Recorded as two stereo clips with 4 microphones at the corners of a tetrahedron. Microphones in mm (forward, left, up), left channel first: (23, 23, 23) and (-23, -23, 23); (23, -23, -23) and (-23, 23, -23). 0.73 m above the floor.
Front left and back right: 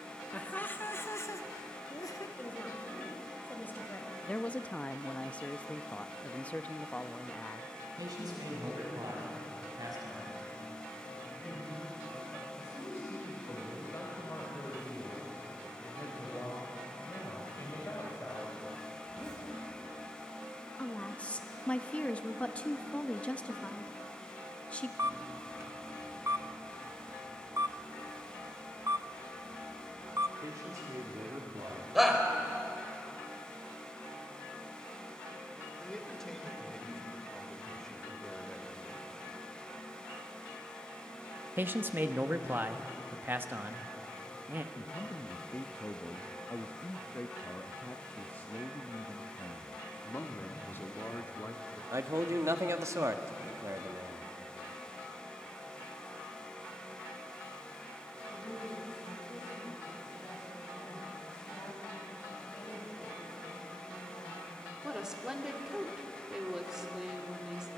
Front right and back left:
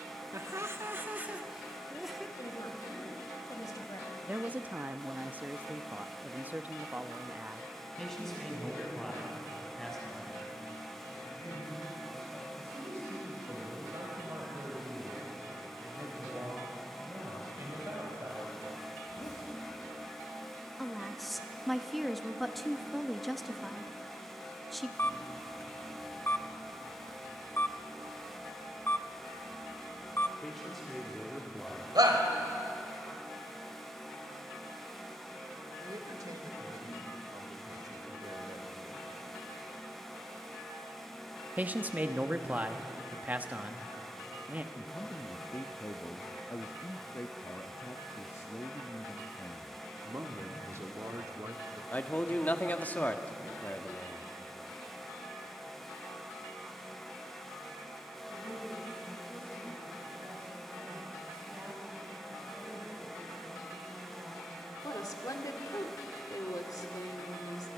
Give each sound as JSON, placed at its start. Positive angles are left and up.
{"t": 0.3, "sound": "laughter", "azimuth_deg": 110, "distance_m": 1.3}
{"t": 2.4, "sound": "a woman speaking", "azimuth_deg": -15, "distance_m": 3.0}
{"t": 4.2, "sound": "a woman speaking", "azimuth_deg": 95, "distance_m": 0.6}
{"t": 8.0, "sound": "a man speaking", "azimuth_deg": -130, "distance_m": 6.0}
{"t": 11.2, "sound": "a man speaking", "azimuth_deg": -35, "distance_m": 4.5}
{"t": 12.6, "sound": "a man speaking", "azimuth_deg": 90, "distance_m": 3.0}
{"t": 19.0, "sound": "a zipper", "azimuth_deg": -35, "distance_m": 7.0}
{"t": 20.8, "sound": "a woman speaking", "azimuth_deg": 40, "distance_m": 1.0}
{"t": 25.0, "sound": "a camera shutter", "azimuth_deg": -100, "distance_m": 0.7}
{"t": 30.4, "sound": "a man speaking", "azimuth_deg": -130, "distance_m": 1.9}
{"t": 31.9, "sound": "a shout", "azimuth_deg": 135, "distance_m": 3.0}
{"t": 35.8, "sound": "a man speaking", "azimuth_deg": 125, "distance_m": 2.5}
{"t": 41.6, "sound": "a man speaking", "azimuth_deg": -175, "distance_m": 1.0}
{"t": 44.7, "sound": "a man speaking", "azimuth_deg": -10, "distance_m": 0.7}
{"t": 50.0, "sound": "a man speaking", "azimuth_deg": 95, "distance_m": 1.4}
{"t": 51.9, "sound": "a man speaking", "azimuth_deg": -105, "distance_m": 1.1}
{"t": 58.3, "sound": "a woman speaking", "azimuth_deg": 80, "distance_m": 6.0}
{"t": 64.8, "sound": "a woman speaking", "azimuth_deg": -55, "distance_m": 2.0}